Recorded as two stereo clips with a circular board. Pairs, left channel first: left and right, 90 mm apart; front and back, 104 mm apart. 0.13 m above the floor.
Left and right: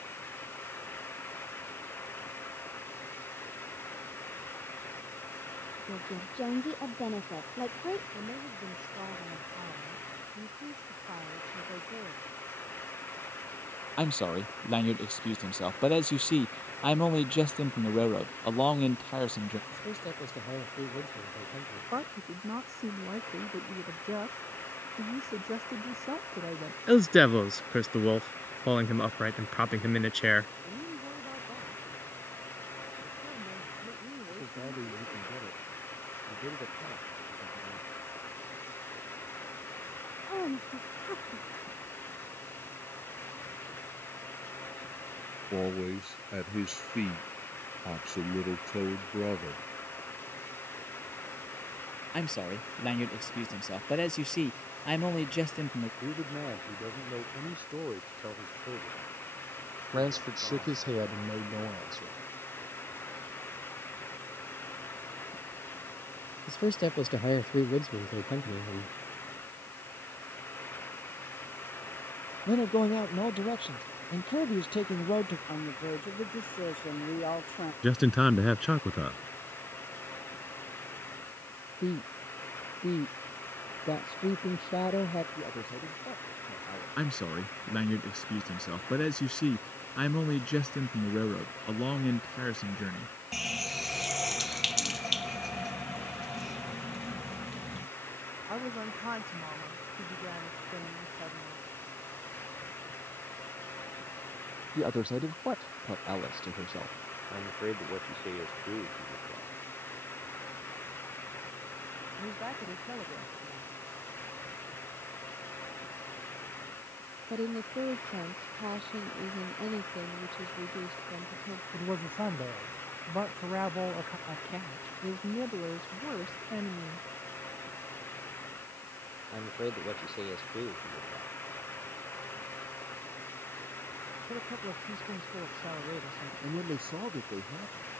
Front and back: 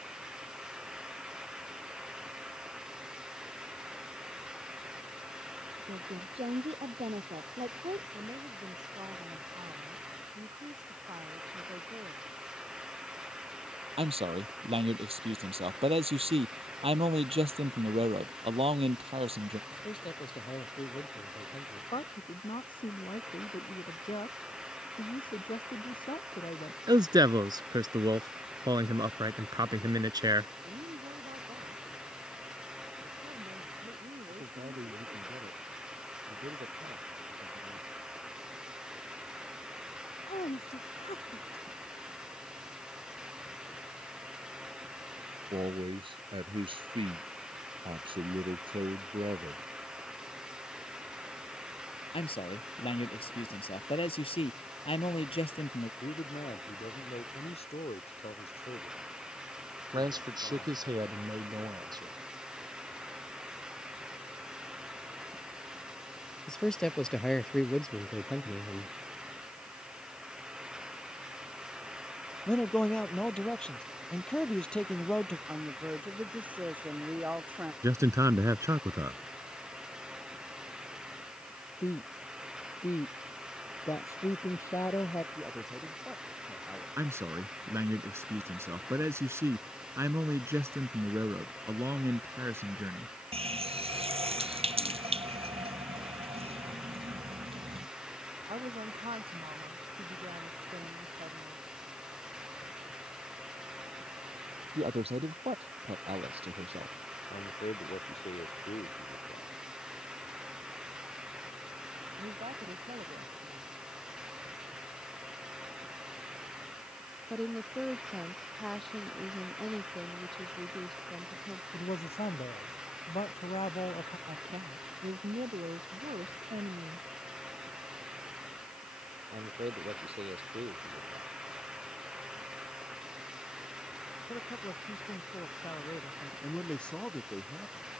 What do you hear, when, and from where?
5.9 s a woman speaking: 165° left
8.1 s a woman speaking: 130° right
14.0 s a man speaking: 165° left
19.7 s a man speaking: 40° left
21.9 s a woman speaking: 35° right
26.9 s a man speaking: 175° left
30.6 s a woman speaking: 150° right
34.3 s a man speaking: 170° right
40.3 s a woman speaking: 20° left
45.5 s a man speaking: 175° right
52.1 s a man speaking: 5° left
56.0 s a man speaking: 15° right
59.9 s a man speaking: 135° right
66.5 s a man speaking: 85° left
72.5 s a man speaking: 80° left
75.5 s a woman speaking: 105° left
77.8 s a man speaking: 170° right
81.8 s a woman speaking: 60° left
85.3 s a man speaking: 90° left
87.0 s a man speaking: 160° left
93.3 s a running tap: straight behind
98.5 s a woman speaking: 150° right
104.8 s a man speaking: 165° right
107.3 s a man speaking: 10° right
112.2 s a woman speaking: 165° right
117.3 s a woman speaking: 90° right
121.7 s a man speaking: 20° right
124.3 s a woman speaking: 170° right
129.3 s a man speaking: 170° right
134.3 s a man speaking: 60° right
136.4 s a man speaking: 80° right